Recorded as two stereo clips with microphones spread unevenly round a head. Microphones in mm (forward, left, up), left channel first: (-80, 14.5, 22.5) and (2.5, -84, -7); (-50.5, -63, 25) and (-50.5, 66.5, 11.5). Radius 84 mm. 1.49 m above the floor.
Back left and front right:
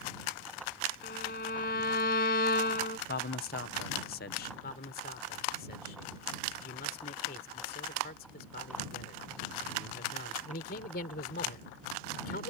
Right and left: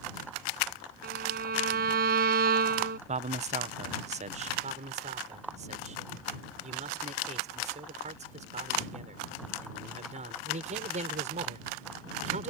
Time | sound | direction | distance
1.0 | a violin | 95° left | ?
3.1 | a man speaking | 125° left | ?
4.6 | a man speaking | 125° left | ?
10.4 | a man speaking | 120° left | ?